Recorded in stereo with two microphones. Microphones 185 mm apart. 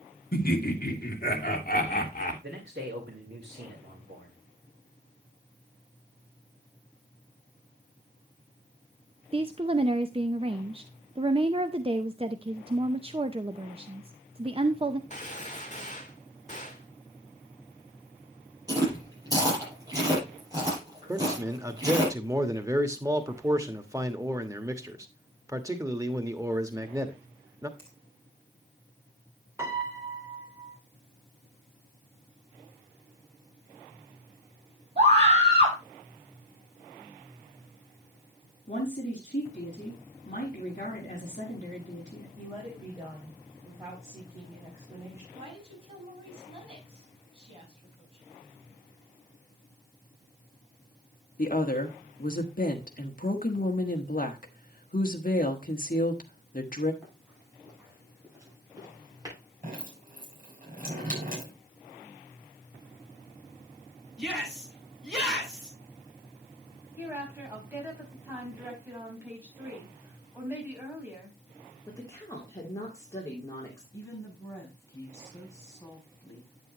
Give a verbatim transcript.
The next day opened a new scene at Longbourn. These preliminaries being arranged, the remainder of the day was dedicated to more mature deliberations, to the unfolding... Kurtzman object to more than a very small proportion of fine ore in their mixtures, particularly when the ore is magnetic. No. One city's chief deity might be regarded as a secondary deity. He let it be done without seeking an explanation. Why did you kill Maurice Lennox? She asked her butcher. The other was a bent and broken woman in black, whose veil concealed the drip. Yes! Yes! Hereafter, I'll get up at the time directed on page three, or maybe earlier. But the Count had not studied Nonix. Even the breath breathed so softly.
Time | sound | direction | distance
0.3 | laughter | 55° left (ahead or behind) | 1.5 m
2.4 | a man speaking | 65° right (ahead or behind) | 2.5 m
9.3 | a woman speaking | 30° right (ahead or behind) | 0.5 m
15.1 | a gunshot | 40° left (ahead or behind) | 1.4 m
18.7 | chewing | 20° right (ahead or behind) | 6.5 m
21.1 | a man speaking | 20° right (ahead or behind) | 1.2 m
27.8 | a finger snap | 60° right (ahead or behind) | 4.5 m
29.6 | a piano | 15° right (ahead or behind) | 1.6 m
35.0 | a scream | 40° right (ahead or behind) | 6.5 m
38.7 | a woman speaking | 40° left (ahead or behind) | 5 m
42.4 | a woman speaking | 15° right (ahead or behind) | 4.5 m
45.3 | a woman speaking | 30° right (ahead or behind) | 5.5 m
51.4 | a woman speaking | 50° left (ahead or behind) | 1.5 m
57.0 | running footsteps | centre (ahead or behind) | 5.5 m
59.6 | dripping | 45° right (ahead or behind) | 6.5 m
64.2 | a shout | centre (ahead or behind) | 8.5 m
67.0 | a woman speaking | 10° right (ahead or behind) | 4.5 m
71.9 | a woman speaking | 20° left (ahead or behind) | 3 m
73.9 | a woman speaking | 15° left (ahead or behind) | 6 m